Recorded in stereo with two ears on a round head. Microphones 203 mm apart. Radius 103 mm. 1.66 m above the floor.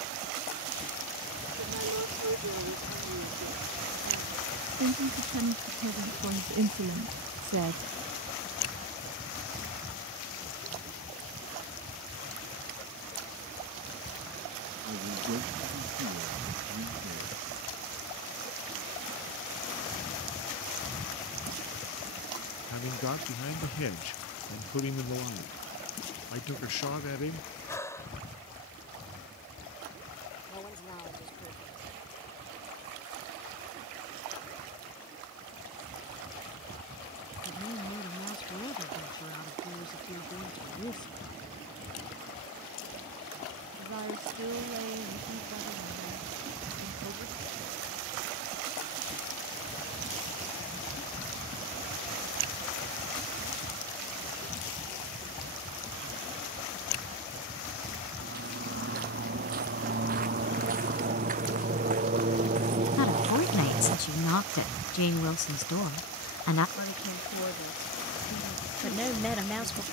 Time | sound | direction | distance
1.6 | a woman speaking | 85° right | ?
14.8 | a man speaking | 60° right (ahead or behind) | ?
22.7 | a man speaking | 65° left (ahead or behind) | ?
27.7 | breathing | 15° left (ahead or behind) | ?
30.5 | a woman speaking | 20° left (ahead or behind) | ?
37.5 | a woman speaking | 20° left (ahead or behind) | ?
43.8 | a woman speaking | 70° right (ahead or behind) | ?
58.2 | footsteps | 40° right (ahead or behind) | ?
63.0 | a woman speaking | 70° left (ahead or behind) | ?
66.8 | a woman speaking | 65° left (ahead or behind) | ?
68.8 | a woman speaking | centre (ahead or behind) | ?